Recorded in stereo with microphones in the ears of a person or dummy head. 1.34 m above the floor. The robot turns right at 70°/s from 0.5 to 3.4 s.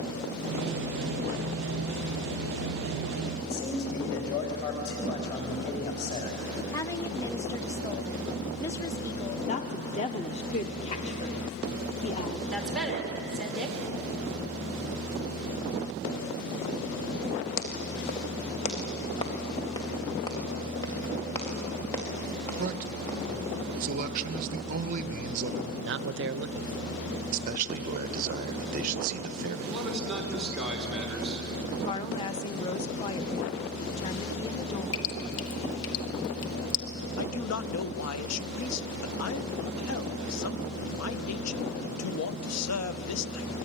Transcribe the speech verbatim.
Seems to be that Jordan marked too much on him getting upset. Having administered stolen, Mistress Eagle. That's a devilish good catchphrase. He asked. That's better, said Dick. Right. Selection is the only means of it. Not what they are looking for. Especially for a desire that they should see the fair. Let us not disguise matters. Carl Lassie rose quietly, turned to the door. I do not know why it should reason, but I am compelled by something of my nature to want to serve this night.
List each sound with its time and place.
3.5 s a man speaking: 50° left (ahead or behind), 5.5 m
6.7 s a woman speaking: 20° left (ahead or behind), 0.9 m
9.5 s a woman speaking: 35° left (ahead or behind), 0.8 m
12.5 s a woman speaking: centre (ahead or behind), 4.5 m
17.6 s footsteps: 45° left (ahead or behind), 2.5 m; by 23.3 s 10° left (ahead or behind), 7 m
22.6 s a man speaking: 45° right (ahead or behind), 1.1 m
25.8 s a man speaking: 50° right (ahead or behind), 0.6 m
27.3 s a man speaking: 40° right (ahead or behind), 1.4 m
29.7 s a man speaking: 5° right (ahead or behind), 4.5 m
31.9 s a woman speaking: 30° left (ahead or behind), 0.9 m
34.9 s dripping: 70° left (ahead or behind), 1.5 m
37.2 s a man speaking: 80° left, 0.8 m